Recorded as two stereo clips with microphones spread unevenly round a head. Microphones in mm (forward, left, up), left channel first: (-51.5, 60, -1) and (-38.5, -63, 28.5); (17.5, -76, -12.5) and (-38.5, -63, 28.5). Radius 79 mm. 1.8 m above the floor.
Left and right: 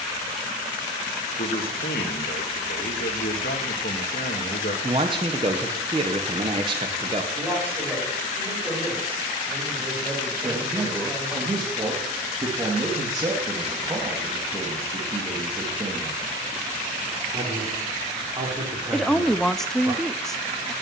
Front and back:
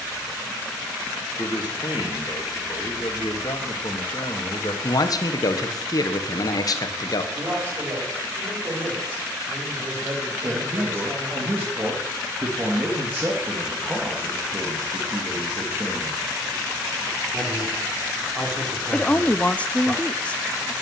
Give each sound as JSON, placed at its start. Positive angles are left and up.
{"t": 1.4, "sound": "a man speaking", "azimuth_deg": 55, "distance_m": 2.0}
{"t": 4.8, "sound": "a man speaking", "azimuth_deg": -20, "distance_m": 1.6}
{"t": 7.3, "sound": "a man speaking", "azimuth_deg": -155, "distance_m": 7.5}
{"t": 10.4, "sound": "a man speaking", "azimuth_deg": -145, "distance_m": 3.0}
{"t": 17.3, "sound": "a man speaking", "azimuth_deg": -140, "distance_m": 6.0}
{"t": 18.9, "sound": "a woman speaking", "azimuth_deg": -150, "distance_m": 0.5}